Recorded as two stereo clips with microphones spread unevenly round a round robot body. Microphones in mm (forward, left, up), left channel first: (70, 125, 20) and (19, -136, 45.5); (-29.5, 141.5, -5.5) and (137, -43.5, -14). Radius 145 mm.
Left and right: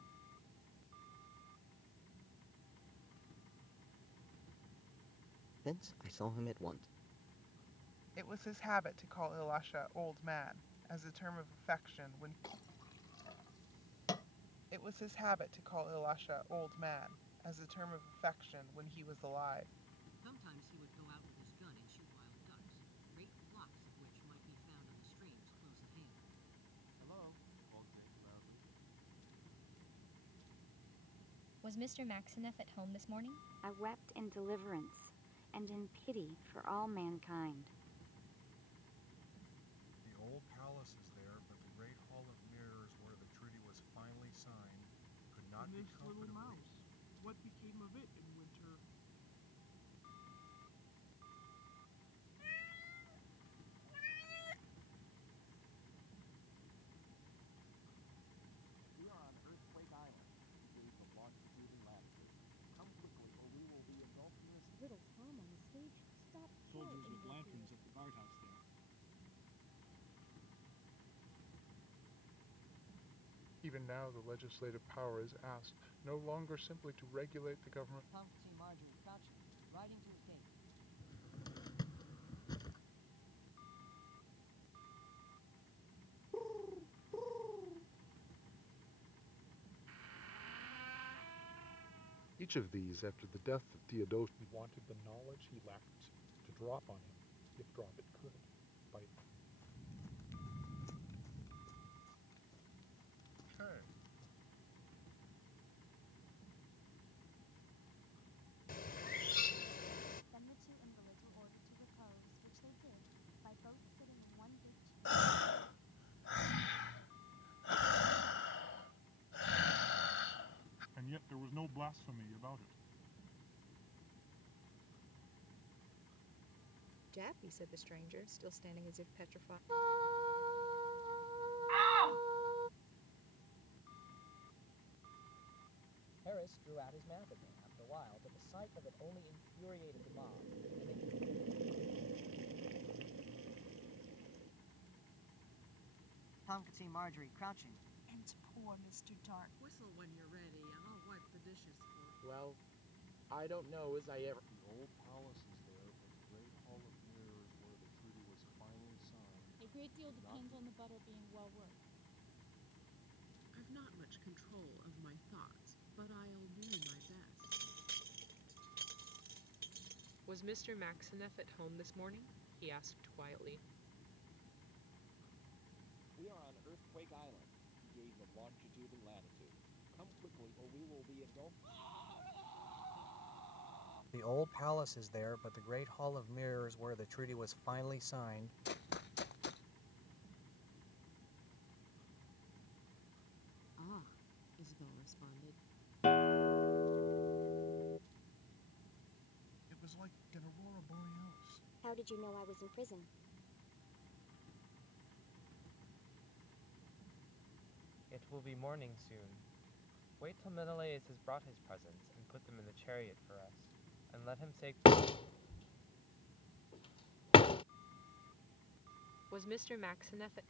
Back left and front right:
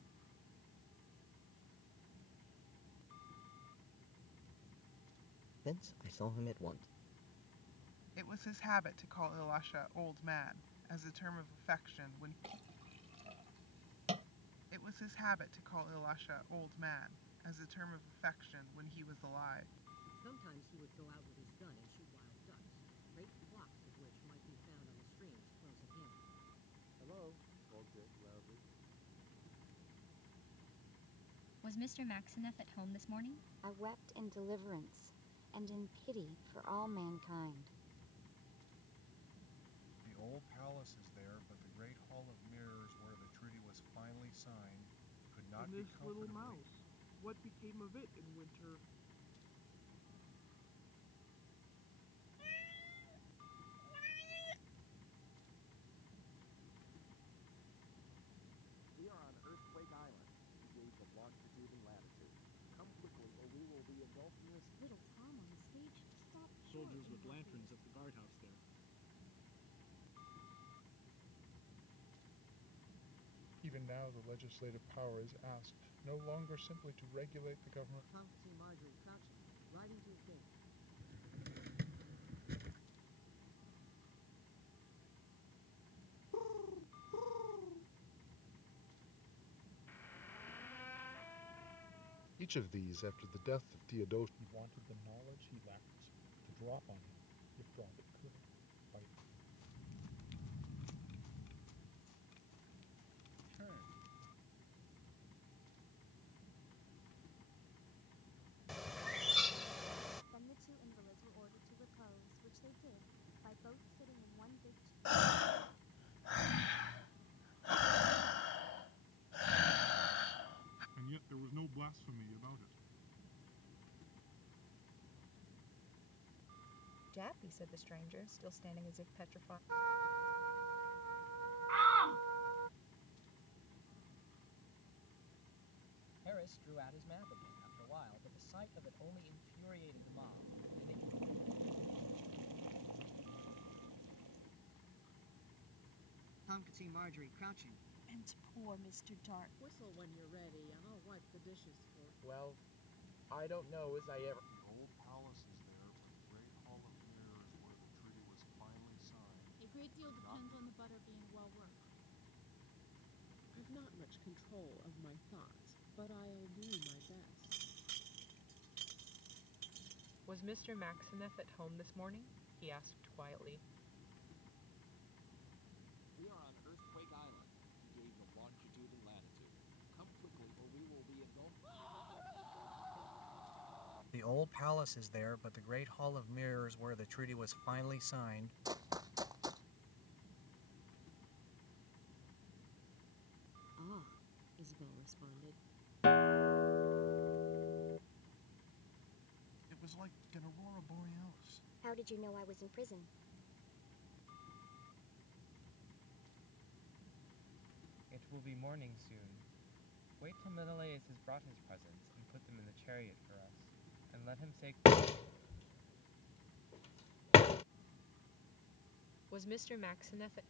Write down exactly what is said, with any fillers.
Thence I saw him at once. It was his habit to call Elisha old man, as a term of affection when It was his habit to call Elisha old man, as a term of affection when he was alive. Sometimes he would go out with his gun and shoot wild ducks, great flocks of which might be found in the streams close at hand. Hello, called Jake loudly. Was Mister Maxineff at home this morning? I wept in deliverance and in pity for all mankind. The old palace is there, but the great hall of mirrors where the treaty was finally signed could not and be comfortably... little mouse, what became of it in winter? We are on Earthquake Island, degrees of longitude and latitude. Come quickly or we will be engulfed in this... Little Tom on the stage stopped. Soldiers with lanterns at the guardhouse there. Even now, the legislative power is asked no longer simply to regulate the government. Plump see Marjorie crouching, right into a cave. Each of these, after the death of Theodosius, he wanted the knowledge he lacked to drop on him, if drop it could, by Hey. Then the two invalids were ordered to repose, which they did, by both sitting in one big chair. And yet there was no blasphemy about it. Daffy, said the stranger, still standing as if petrified. Ow! Harris drew out his map again after a while, but the sight of it only infuriated the mob. And they... Tom could see Marjorie crouching. And poor Mister Dark. Whistle when you're ready, and I'll wipe the dishes for... Well, I don't know as I ever... The old palace is there, but the great hall of mirrors where the treaty was finally signed... A great deal depends on the butter being well worked. I've not much control of my thoughts, but I'll do my best. Was Mister Maxineff at home this morning? He asked quietly. We are on Earthquake Island, he gave of longitude and latitude. Come quickly or we will be engulfed. The old palace is there, but the great hall of mirrors where the treaty was finally signed... Ah, Isabel responded. It was like an aurora borealis. How did you know I was in prison? It will be morning soon. Wait till Menelaus has brought his presents and put them in the chariot for us, and let him say... Was Mister Maxineff at...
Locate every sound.
5.7 s a man speaking: 160° left
8.2 s a woman speaking: 165° left
12.4 s a clink: 10° left
14.7 s a woman speaking: 30° right
20.2 s a man speaking: 145° right
27.0 s a man speaking: 125° right
31.6 s a woman speaking: 170° right
33.6 s a woman speaking: 15° right
40.0 s a man speaking: 95° left
45.6 s a woman speaking: 50° left
52.4 s a cat meowing: 70° left
59.0 s a man speaking: 105° left
64.8 s a woman speaking: 175° left
66.7 s a man speaking: 170° right
73.6 s a man speaking: 10° right
78.1 s a man speaking: 100° right
81.0 s a cupboard door: 5° left
86.3 s a bird: 170° left
89.9 s a squeak: 145° right
92.4 s a man speaking: 140° left
94.4 s a man speaking: 10° right
99.2 s footsteps: 165° left; by 104.3 s 155° left
103.5 s a man speaking: 110° right
108.7 s a bird: 40° left
110.3 s a woman speaking: 105° left
115.0 s a gasp: 120° left
121.0 s a man speaking: 15° right
127.1 s a woman speaking: 150° right
129.7 s a trumpet: 30° right
131.7 s a shout: 90° right
136.2 s a man speaking: 155° left
140.0 s boiling: 65° right
146.5 s a man speaking: straight ahead
148.1 s a woman speaking: 75° left
149.6 s a woman speaking: 155° right
152.2 s a woman speaking: 170° right
154.5 s a man speaking: 155° left
159.6 s a woman speaking: 175° right
163.5 s a woman speaking: 155° right
166.6 s a clink: 50° right
170.3 s a woman speaking: 130° right
176.2 s a man speaking: 175° left
181.6 s a scream: 135° right
184.1 s a man speaking: 150° left
188.7 s running footsteps: 25° left
193.8 s a woman speaking: 15° left
196.0 s a guitar: 120° left
199.7 s a man speaking: 120° left
201.8 s a woman speaking: 120° left
208.1 s a man speaking: 5° right
214.8 s a door slam: 95° left
219.3 s a woman speaking: 170° left